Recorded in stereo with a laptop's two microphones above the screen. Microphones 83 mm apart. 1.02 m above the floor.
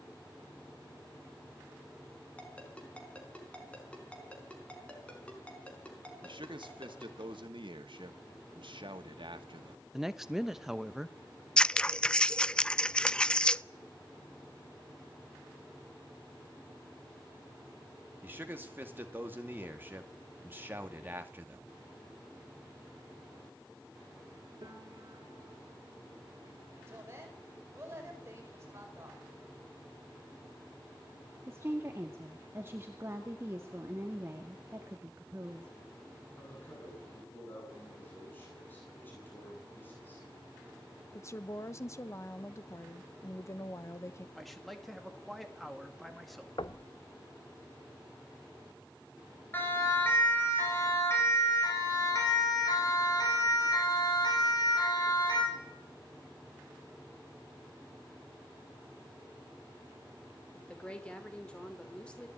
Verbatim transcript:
Sugar's fist at those in the airship and shouted after them. The next minute, however, he shook his fist at those in the airship and shouted after them. Till then, we'll let him think his hot dog. The stranger answered that she should gladly be useful in any way that could be proposed. But Sir Boros and Sir Lionel departed, and within a while they came. I should like to have a quiet hour by myself. The grey gabardine drawn but loosely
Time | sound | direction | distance
2.4 | a ringtone | 15° left (ahead or behind) | 4 m
6.2 | a man speaking | 75° right (ahead or behind) | 2 m
9.9 | a woman speaking | 5° right (ahead or behind) | 0.9 m
11.6 | scissors | 10° left (ahead or behind) | 0.5 m
18.2 | a man speaking | 25° right (ahead or behind) | 2 m
24.6 | a piano | 50° right (ahead or behind) | 3.5 m
26.8 | a woman speaking | 30° right (ahead or behind) | 5.5 m
31.5 | a woman speaking | 30° right (ahead or behind) | 1.9 m
36.4 | a man speaking | 25° left (ahead or behind) | 10 m
41.1 | a woman speaking | 35° left (ahead or behind) | 0.9 m
44.4 | a man speaking | centre (ahead or behind) | 1.9 m
46.6 | knocking | 65° left (ahead or behind) | 1.0 m
49.5 | a siren | 25° left (ahead or behind) | 7 m
60.5 | a woman speaking | 10° left (ahead or behind) | 2.5 m